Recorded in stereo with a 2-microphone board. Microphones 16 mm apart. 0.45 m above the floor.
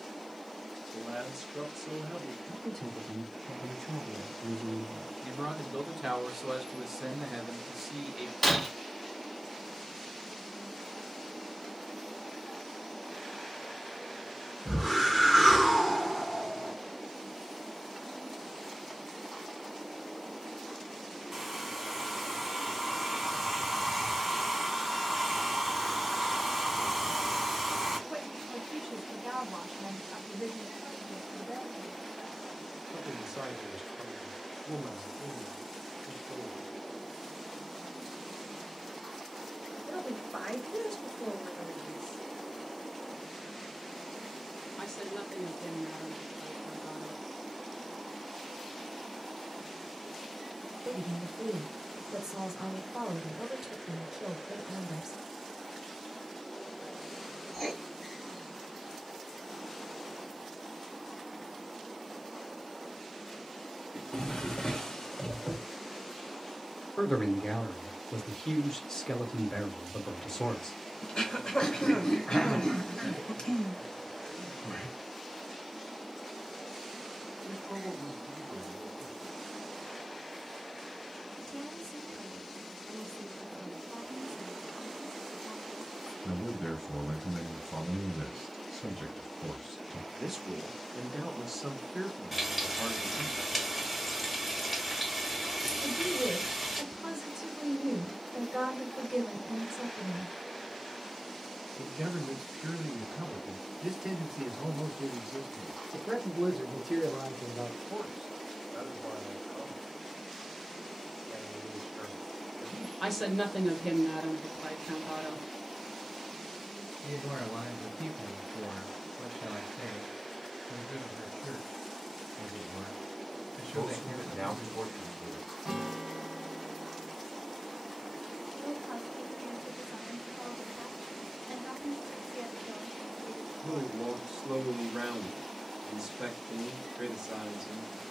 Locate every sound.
0.9 s a man speaking: 15° right (ahead or behind), 1.0 m
2.5 s a man speaking: 20° left (ahead or behind), 1.3 m
5.2 s a man speaking: 15° right (ahead or behind), 0.8 m
8.4 s breaking glass: 15° left (ahead or behind), 1.4 m
14.7 s a whoosh: 5° left (ahead or behind), 1.0 m
21.3 s a hair dryer: 5° right (ahead or behind), 1.5 m
28.1 s a woman speaking: 15° right (ahead or behind), 1.7 m
32.9 s a man speaking: 20° right (ahead or behind), 0.8 m
39.9 s a woman speaking: 45° left (ahead or behind), 1.7 m
44.8 s a woman speaking: 45° left (ahead or behind), 1.1 m
50.9 s a woman speaking: 35° right (ahead or behind), 1.3 m
57.5 s writing: centre (ahead or behind), 1.8 m
64.0 s a drawer: 55° left (ahead or behind), 0.9 m
67.0 s a man speaking: 35° left (ahead or behind), 0.9 m
71.0 s throat clearing: 70° left (ahead or behind), 1.0 m
77.5 s a man speaking: 5° left (ahead or behind), 1.6 m
81.4 s a woman speaking: 40° left (ahead or behind), 1.4 m
86.2 s a man speaking: 5° left (ahead or behind), 2 m
90.1 s a man speaking: 10° right (ahead or behind), 0.7 m
92.3 s frying: 5° left (ahead or behind), 1.1 m
95.8 s a woman speaking: 35° right (ahead or behind), 1.3 m
101.8 s a man speaking: 40° right (ahead or behind), 1.6 m
105.9 s a man speaking: 5° right (ahead or behind), 0.7 m
107.9 s a man speaking: 40° right (ahead or behind), 1.0 m
113.0 s a woman speaking: 5° right (ahead or behind), 1.3 m
117.0 s a man speaking: 50° left (ahead or behind), 2 m
123.7 s a man speaking: centre (ahead or behind), 1.4 m
125.7 s a guitar: 30° right (ahead or behind), 0.8 m
128.5 s a woman speaking: 10° right (ahead or behind), 1.2 m
133.6 s a man speaking: 15° right (ahead or behind), 0.8 m